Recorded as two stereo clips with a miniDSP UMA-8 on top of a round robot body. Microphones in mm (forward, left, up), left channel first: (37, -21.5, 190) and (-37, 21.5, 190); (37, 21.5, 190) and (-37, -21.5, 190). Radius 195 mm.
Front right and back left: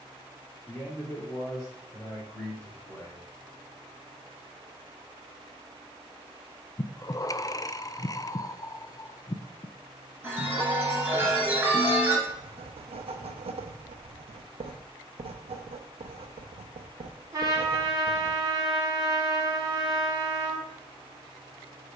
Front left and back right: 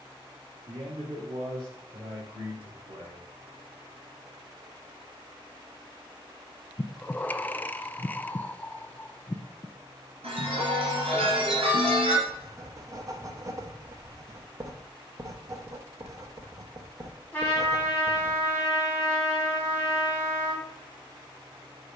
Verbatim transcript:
The end of it was that I agreed to play.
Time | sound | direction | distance
0.7 | a man speaking | 110° right | 3 m
6.8 | breathing | 30° right | 0.6 m
10.2 | a chime | 140° right | 2.5 m
12.3 | writing | 155° left | 0.7 m
17.3 | a trumpet | 100° left | 2.5 m